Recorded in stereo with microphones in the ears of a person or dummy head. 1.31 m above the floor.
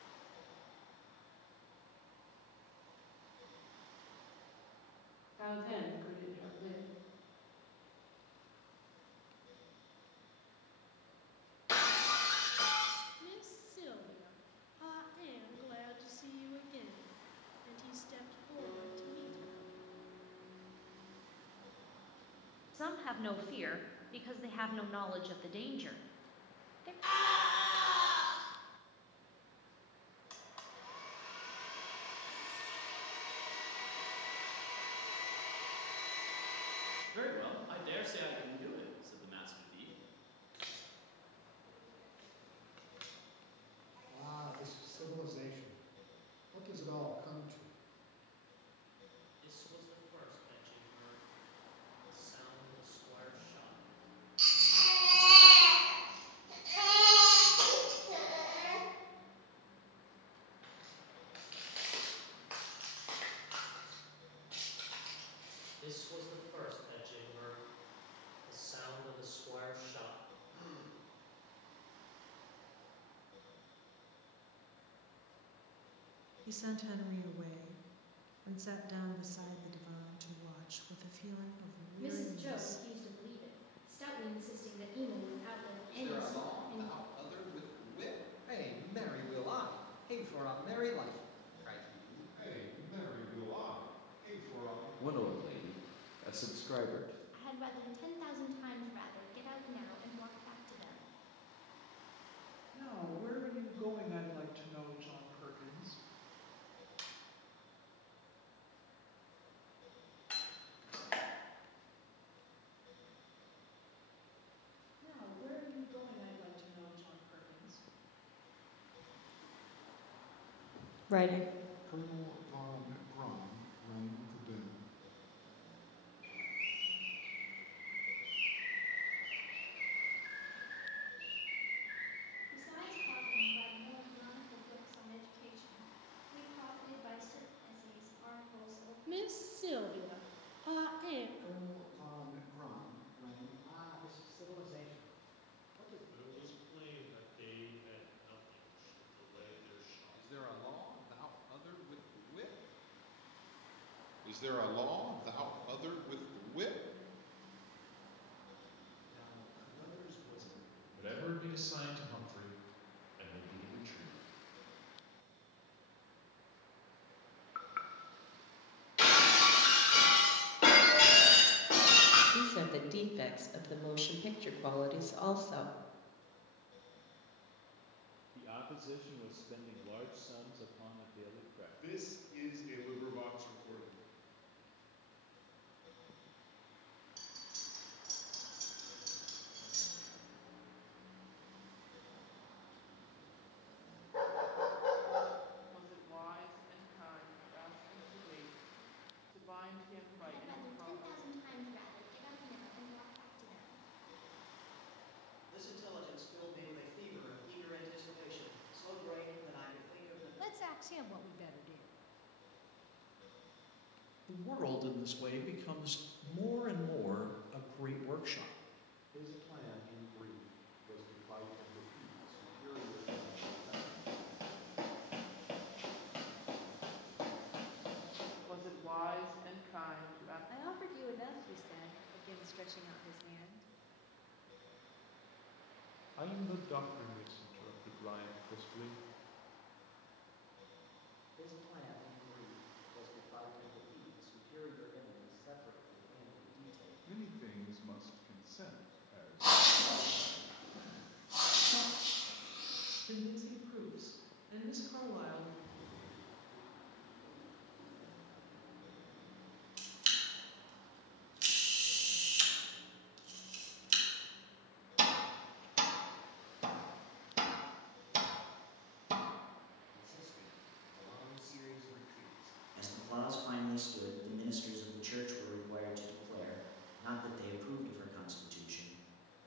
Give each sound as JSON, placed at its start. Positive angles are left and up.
{"t": 5.4, "sound": "a woman speaking", "side_deg": 50, "distance_m": 3.5}
{"t": 11.7, "sound": "breaking glass", "side_deg": 20, "distance_m": 0.7}
{"t": 13.2, "sound": "a woman speaking", "side_deg": 45, "distance_m": 1.0}
{"t": 18.6, "sound": "a guitar", "side_deg": 15, "distance_m": 2.5}
{"t": 22.7, "sound": "a woman speaking", "side_deg": 0, "distance_m": 0.7}
{"t": 27.0, "sound": "a scream", "side_deg": 30, "distance_m": 4.0}
{"t": 30.3, "sound": "a blender", "side_deg": 10, "distance_m": 1.2}
{"t": 37.1, "sound": "a man speaking", "side_deg": -70, "distance_m": 1.3}
{"t": 40.5, "sound": "dishes clattering", "side_deg": -10, "distance_m": 0.6}
{"t": 44.1, "sound": "a man speaking", "side_deg": -55, "distance_m": 1.8}
{"t": 49.4, "sound": "a man speaking", "side_deg": -50, "distance_m": 2.5}
{"t": 54.4, "sound": "a baby crying", "side_deg": -35, "distance_m": 3.0}
{"t": 60.6, "sound": "footsteps", "side_deg": -5, "distance_m": 1.3}
{"t": 65.8, "sound": "a man speaking", "side_deg": -20, "distance_m": 3.5}
{"t": 70.5, "sound": "a gasp", "side_deg": 15, "distance_m": 3.0}
{"t": 76.5, "sound": "a woman speaking", "side_deg": -70, "distance_m": 0.8}
{"t": 82.0, "sound": "a woman speaking", "side_deg": -5, "distance_m": 1.9}
{"t": 85.9, "sound": "a man speaking", "side_deg": 55, "distance_m": 2.5}
{"t": 88.5, "sound": "a man speaking", "side_deg": 75, "distance_m": 1.5}
{"t": 92.3, "sound": "a man speaking", "side_deg": -50, "distance_m": 3.5}
{"t": 95.0, "sound": "a man speaking", "side_deg": 70, "distance_m": 0.8}
{"t": 97.3, "sound": "a woman speaking", "side_deg": 65, "distance_m": 1.2}
{"t": 102.7, "sound": "a woman speaking", "side_deg": -5, "distance_m": 2.5}
{"t": 107.0, "sound": "a ringtone", "side_deg": -30, "distance_m": 2.0}
{"t": 110.3, "sound": "a door slam", "side_deg": 10, "distance_m": 1.2}
{"t": 115.0, "sound": "a woman speaking", "side_deg": -20, "distance_m": 2.5}
{"t": 119.0, "sound": "writing", "side_deg": 70, "distance_m": 0.5}
{"t": 121.9, "sound": "a man speaking", "side_deg": 40, "distance_m": 0.8}
{"t": 126.2, "sound": "a bird", "side_deg": 10, "distance_m": 1.8}
{"t": 132.5, "sound": "a woman speaking", "side_deg": 45, "distance_m": 3.5}
{"t": 139.1, "sound": "a woman speaking", "side_deg": -35, "distance_m": 0.7}
{"t": 141.4, "sound": "a man speaking", "side_deg": -5, "distance_m": 2.5}
{"t": 143.6, "sound": "a man speaking", "side_deg": 5, "distance_m": 1.2}
{"t": 146.1, "sound": "a man speaking", "side_deg": 75, "distance_m": 2.0}
{"t": 150.1, "sound": "a man speaking", "side_deg": 55, "distance_m": 0.6}
{"t": 154.2, "sound": "a man speaking", "side_deg": -50, "distance_m": 0.9}
{"t": 159.1, "sound": "a man speaking", "side_deg": 70, "distance_m": 2.5}
{"t": 161.0, "sound": "a man speaking", "side_deg": -35, "distance_m": 2.0}
{"t": 167.6, "sound": "knocking", "side_deg": 65, "distance_m": 0.7}
{"t": 169.0, "sound": "breaking glass", "side_deg": 45, "distance_m": 2.5}
{"t": 172.3, "sound": "a woman speaking", "side_deg": 35, "distance_m": 1.1}
{"t": 178.3, "sound": "a man speaking", "side_deg": -35, "distance_m": 0.7}
{"t": 181.8, "sound": "a man speaking", "side_deg": 65, "distance_m": 2.0}
{"t": 187.2, "sound": "cutlery clinking", "side_deg": -40, "distance_m": 3.0}
{"t": 194.1, "sound": "a dog barking", "side_deg": 30, "distance_m": 1.6}
{"t": 195.7, "sound": "a woman speaking", "side_deg": 0, "distance_m": 1.2}
{"t": 200.2, "sound": "a woman speaking", "side_deg": 45, "distance_m": 1.8}
{"t": 205.5, "sound": "a man speaking", "side_deg": 30, "distance_m": 4.0}
{"t": 210.4, "sound": "a woman speaking", "side_deg": 70, "distance_m": 0.6}
{"t": 214.3, "sound": "a man speaking", "side_deg": 60, "distance_m": 1.1}
{"t": 219.1, "sound": "a man speaking", "side_deg": -5, "distance_m": 3.0}
{"t": 222.8, "sound": "running footsteps", "side_deg": -45, "distance_m": 1.9}
{"t": 228.5, "sound": "a woman speaking", "side_deg": -10, "distance_m": 1.1}
{"t": 230.5, "sound": "a woman speaking", "side_deg": 25, "distance_m": 0.9}
{"t": 236.2, "sound": "a man speaking", "side_deg": 35, "distance_m": 0.9}
{"t": 241.4, "sound": "a man speaking", "side_deg": 25, "distance_m": 2.5}
{"t": 247.1, "sound": "a man speaking", "side_deg": 20, "distance_m": 1.1}
{"t": 249.4, "sound": "breathing", "side_deg": 25, "distance_m": 4.0}
{"t": 253.1, "sound": "a woman speaking", "side_deg": -80, "distance_m": 1.5}
{"t": 255.6, "sound": "a splash", "side_deg": -20, "distance_m": 3.5}
{"t": 259.8, "sound": "a camera shutter", "side_deg": -40, "distance_m": 1.6}
{"t": 265.0, "sound": "tapping", "side_deg": -45, "distance_m": 0.9}
{"t": 269.9, "sound": "a man speaking", "side_deg": 0, "distance_m": 1.7}
{"t": 272.8, "sound": "a man speaking", "side_deg": -70, "distance_m": 1.8}